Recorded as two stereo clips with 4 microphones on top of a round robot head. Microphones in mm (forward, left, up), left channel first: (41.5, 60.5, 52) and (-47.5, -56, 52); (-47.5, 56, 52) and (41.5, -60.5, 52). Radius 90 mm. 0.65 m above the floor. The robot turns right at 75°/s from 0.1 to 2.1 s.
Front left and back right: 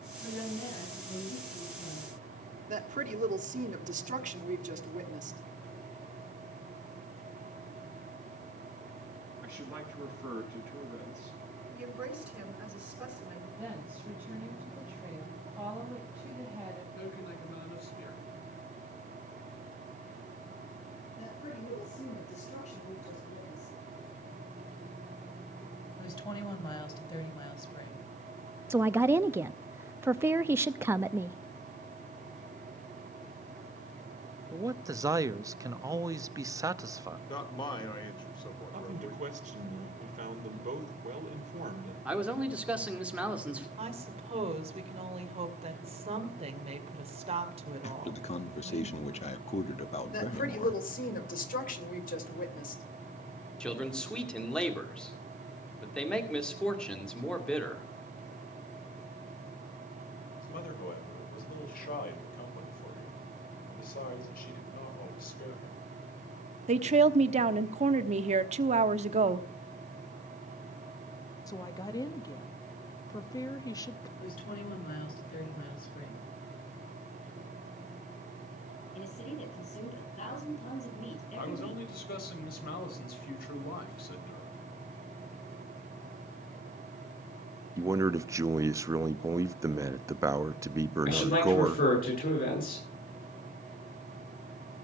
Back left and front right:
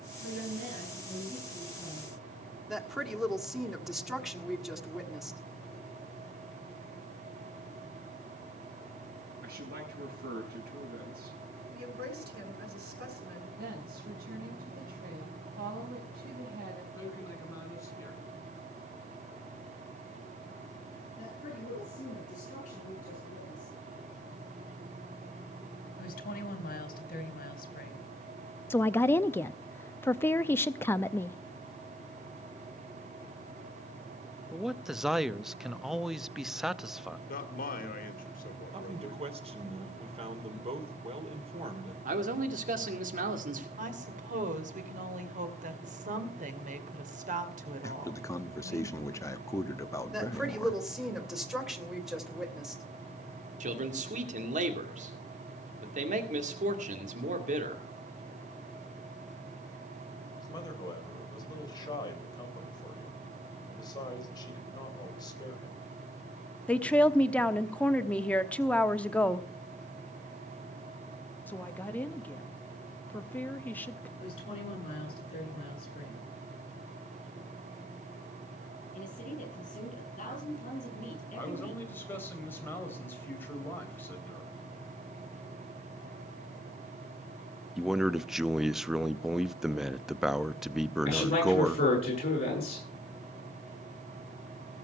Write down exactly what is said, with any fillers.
that pretty little scene of destruction we've just witnessed. I should like to refer to Torres. We embraced him as a specimen. Thence, returning to the train, follow it to the head of Abraham here. That pretty little scene of destruction we've just witnessed. It was twenty-one miles to thirty miles spring. So I got in again, for fear he should come at me. What desires can always be satisfied? Not mine, I answered somewhat. Nothing to question. We found them both well informed. I was only discussing Miss Mallison's. I suppose we can only hope that something may put a stop to it all. The conversation which I quoted about that pretty little scene of destruction we've just witnessed. Children sweet in labors, but they make misfortunes more bitter. His mother, however, was a little shy to comfort for you. Besides, she did not always spare him. They trailed me down and cornered me here two hours ago. So I got in again, for fear he should... It was twenty-one miles to thirty miles spring. In a city that consumed a thousand tons of meat every week... I was only discussing Miss Mallison's future wife, said Doug. He wondered if Julius really believed the man at the Bower to be Bernard Gore. I should like to refer to two events.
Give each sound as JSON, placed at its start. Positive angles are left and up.
{"t": 0.2, "sound": "a woman speaking", "azimuth_deg": -55, "distance_m": 8.0}
{"t": 2.7, "sound": "a woman speaking", "azimuth_deg": -140, "distance_m": 1.8}
{"t": 9.4, "sound": "a man speaking", "azimuth_deg": -45, "distance_m": 6.0}
{"t": 11.7, "sound": "a woman speaking", "azimuth_deg": -45, "distance_m": 7.0}
{"t": 13.6, "sound": "a woman speaking", "azimuth_deg": -50, "distance_m": 4.0}
{"t": 16.9, "sound": "a man speaking", "azimuth_deg": 55, "distance_m": 7.0}
{"t": 21.2, "sound": "a woman speaking", "azimuth_deg": 95, "distance_m": 7.5}
{"t": 26.0, "sound": "a woman speaking", "azimuth_deg": 110, "distance_m": 3.0}
{"t": 28.7, "sound": "a woman speaking", "azimuth_deg": 180, "distance_m": 0.5}
{"t": 34.5, "sound": "a man speaking", "azimuth_deg": -135, "distance_m": 0.6}
{"t": 37.3, "sound": "a man speaking", "azimuth_deg": 110, "distance_m": 2.0}
{"t": 38.7, "sound": "a man speaking", "azimuth_deg": -95, "distance_m": 3.0}
{"t": 42.0, "sound": "a man speaking", "azimuth_deg": -45, "distance_m": 2.0}
{"t": 43.8, "sound": "a woman speaking", "azimuth_deg": -80, "distance_m": 2.5}
{"t": 47.8, "sound": "a man speaking", "azimuth_deg": 65, "distance_m": 1.1}
{"t": 50.1, "sound": "a woman speaking", "azimuth_deg": 35, "distance_m": 3.0}
{"t": 53.6, "sound": "a man speaking", "azimuth_deg": -30, "distance_m": 2.0}
{"t": 60.4, "sound": "a man speaking", "azimuth_deg": 65, "distance_m": 4.0}
{"t": 66.7, "sound": "a woman speaking", "azimuth_deg": -155, "distance_m": 1.1}
{"t": 71.5, "sound": "a woman speaking", "azimuth_deg": 65, "distance_m": 1.1}
{"t": 74.2, "sound": "a woman speaking", "azimuth_deg": 75, "distance_m": 10.0}
{"t": 78.9, "sound": "a woman speaking", "azimuth_deg": 90, "distance_m": 8.0}
{"t": 81.3, "sound": "a man speaking", "azimuth_deg": 50, "distance_m": 3.5}
{"t": 87.8, "sound": "a man speaking", "azimuth_deg": -135, "distance_m": 0.6}
{"t": 91.0, "sound": "a man speaking", "azimuth_deg": 80, "distance_m": 10.0}